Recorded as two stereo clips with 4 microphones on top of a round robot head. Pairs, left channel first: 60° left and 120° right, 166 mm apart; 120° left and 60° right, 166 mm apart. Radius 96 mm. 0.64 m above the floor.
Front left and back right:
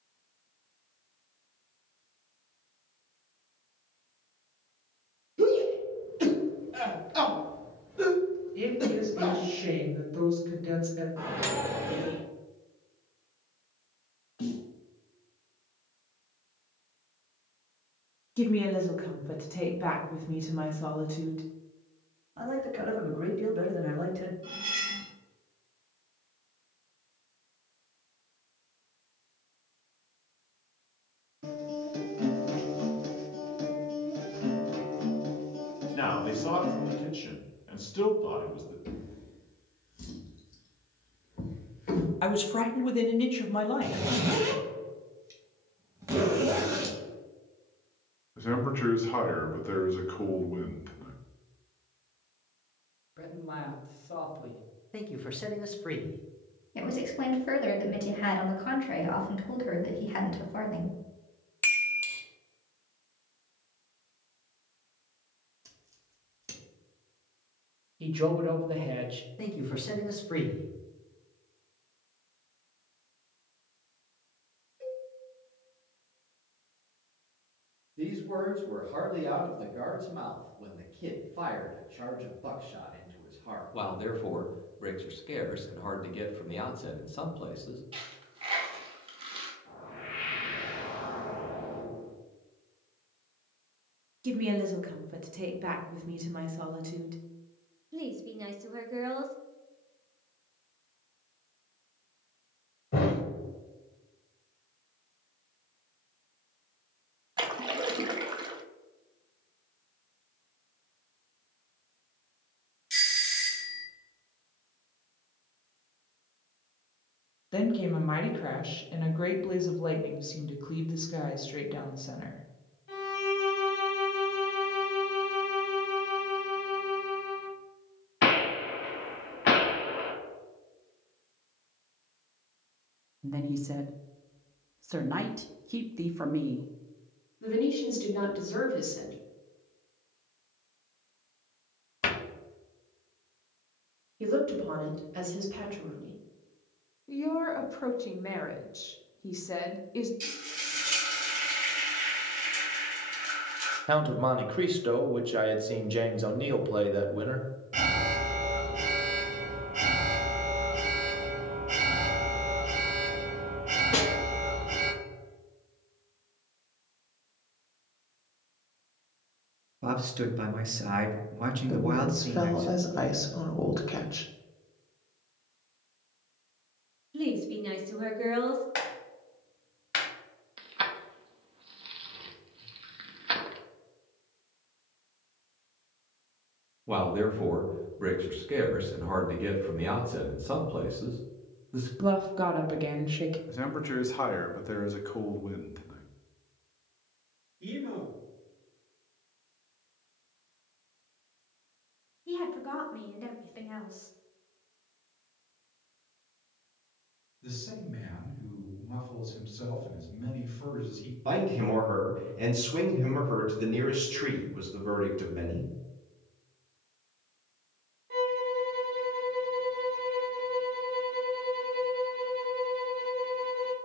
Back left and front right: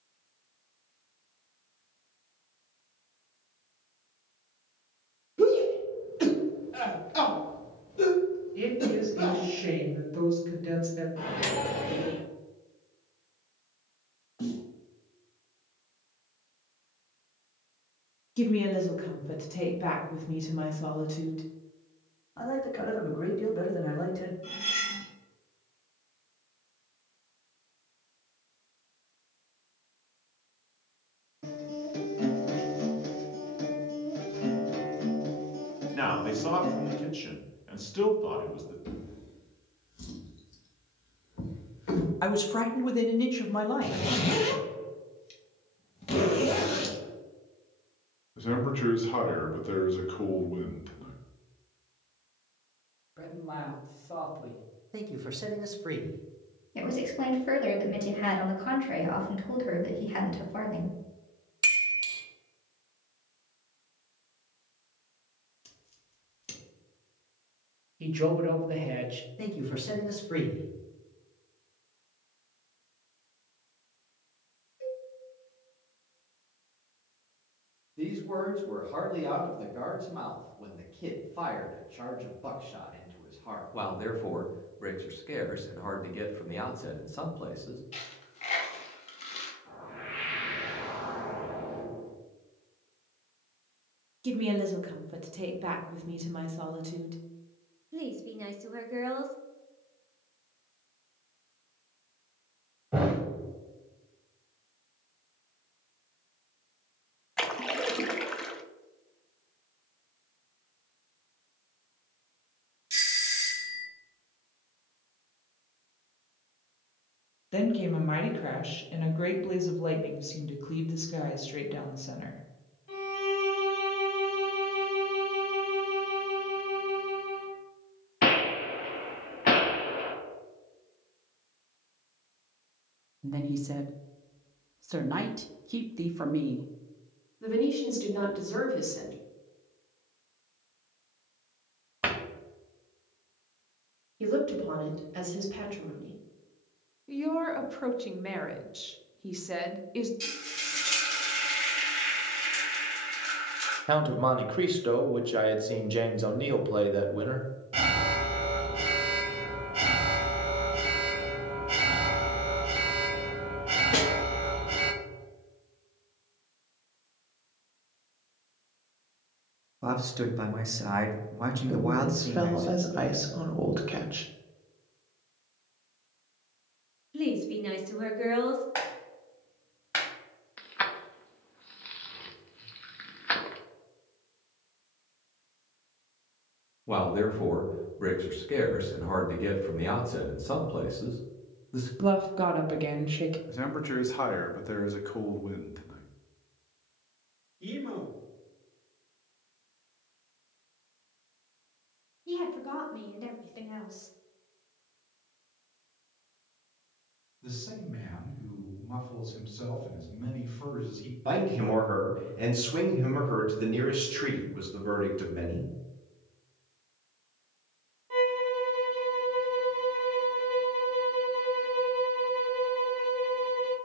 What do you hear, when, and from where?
5.4 s a shout: 135° right, 1.8 m; by 9.4 s 120° left, 1.6 m
8.6 s a woman speaking: 100° right, 1.9 m
11.2 s a microwave: 165° left, 1.0 m
14.4 s a snare drum: 50° left, 1.0 m
18.4 s a woman speaking: 130° left, 0.8 m
22.4 s a man speaking: 170° right, 1.3 m
24.4 s cutlery clinking: 175° left, 0.9 m
31.4 s a guitar: 130° right, 1.6 m
35.9 s a man speaking: 35° left, 1.3 m
38.9 s a drawer: 105° left, 0.8 m
42.2 s a man speaking: 70° left, 0.7 m
43.8 s a zipper: 170° left, 0.6 m
48.4 s a man speaking: 125° left, 0.9 m
53.2 s a man speaking: 50° left, 1.3 m
54.9 s a man speaking: 15° right, 0.7 m
56.8 s a woman speaking: 85° left, 1.2 m
61.6 s a chime: 10° right, 0.8 m
65.7 s scissors: 170° left, 1.0 m
68.0 s a man speaking: 75° right, 0.9 m
69.4 s a man speaking: 115° left, 1.6 m
74.8 s a cowbell: 155° left, 1.0 m
78.0 s a man speaking: 140° right, 1.0 m
83.7 s a man speaking: 60° left, 0.7 m
87.9 s a dropped coin: straight behind, 0.7 m
89.7 s a whoosh: 50° left, 1.8 m
94.2 s a woman speaking: 105° right, 0.7 m
97.9 s a woman speaking: 100° right, 0.6 m
102.9 s a thud: 25° left, 0.8 m
107.4 s a splash: 155° right, 0.5 m
112.9 s a doorbell: 35° right, 1.6 m
117.5 s a woman speaking: 105° left, 0.7 m
122.9 s a violin: 85° left, 1.6 m
128.2 s a gunshot: 85° left, 1.1 m
133.2 s a woman speaking: 85° right, 0.5 m
137.4 s a woman speaking: 50° left, 1.5 m
142.0 s a cupboard door: 20° left, 0.7 m
144.2 s a woman speaking: 95° right, 1.3 m
147.1 s a woman speaking: 30° left, 0.6 m
150.2 s frying: 150° right, 1.4 m
153.9 s a man speaking: 90° right, 0.6 m
157.7 s an alarm: 100° right, 0.5 m
163.9 s a snare drum: 95° left, 1.1 m
169.8 s a man speaking: 125° right, 0.7 m
171.7 s a woman speaking: 10° left, 0.5 m
177.1 s a woman speaking: 140° right, 1.1 m
178.8 s a clap: 45° left, 1.1 m
180.6 s keys jangling: 160° right, 0.6 m
186.9 s a man speaking: 175° left, 0.8 m
192.0 s a woman speaking: 85° right, 0.5 m
193.5 s a man speaking: 95° left, 0.5 m
197.6 s a man speaking: 110° right, 2.0 m
202.3 s a woman speaking: 120° left, 1.0 m
207.4 s a man speaking: 60° left, 2.0 m
211.2 s a man speaking: 85° right, 1.7 m
218.1 s a violin: 105° right, 1.3 m